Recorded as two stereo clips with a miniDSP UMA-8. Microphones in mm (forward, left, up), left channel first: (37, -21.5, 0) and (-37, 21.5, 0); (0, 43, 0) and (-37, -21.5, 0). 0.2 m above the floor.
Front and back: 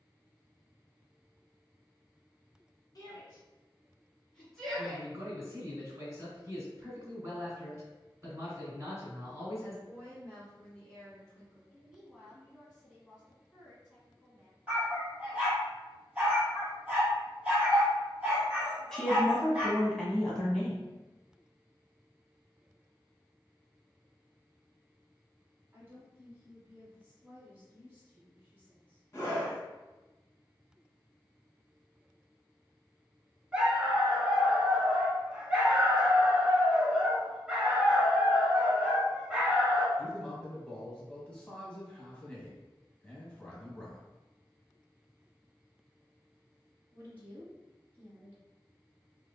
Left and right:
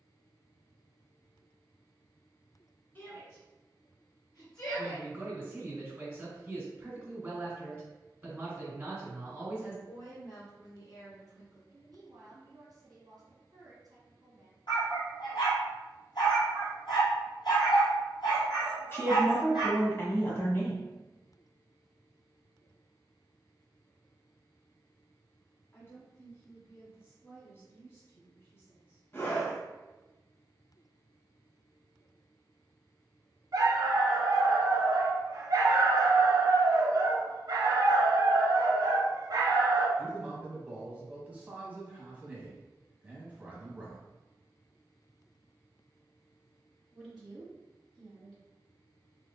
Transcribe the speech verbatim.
Damn it! According to Siri, which wakes up, he is perfectly well after it. But Marta Ignatievna always has boy and Malcolm in the air in a twinkling. In the meanwhile, New York City lost a third technical man. She had never borne any other name. I don't think he would be of the slightest use to you, she says. Beat them up into balls about the size of half an egg and fry them brown. What did you? He added.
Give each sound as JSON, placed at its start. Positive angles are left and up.
{"t": 3.0, "sound": "a shout", "azimuth_deg": 10, "distance_m": 1.7}
{"t": 4.8, "sound": "a man speaking", "azimuth_deg": -170, "distance_m": 2.0}
{"t": 9.9, "sound": "a woman speaking", "azimuth_deg": 45, "distance_m": 1.9}
{"t": 11.7, "sound": "a woman speaking", "azimuth_deg": -125, "distance_m": 1.7}
{"t": 14.7, "sound": "a dog barking", "azimuth_deg": 70, "distance_m": 1.6}
{"t": 18.9, "sound": "a woman speaking", "azimuth_deg": 45, "distance_m": 1.2}
{"t": 25.7, "sound": "a woman speaking", "azimuth_deg": 95, "distance_m": 1.2}
{"t": 29.1, "sound": "a scream", "azimuth_deg": 15, "distance_m": 1.5}
{"t": 33.5, "sound": "a dog barking", "azimuth_deg": -135, "distance_m": 0.7}
{"t": 40.0, "sound": "a man speaking", "azimuth_deg": -85, "distance_m": 1.2}
{"t": 46.9, "sound": "a woman speaking", "azimuth_deg": 170, "distance_m": 1.2}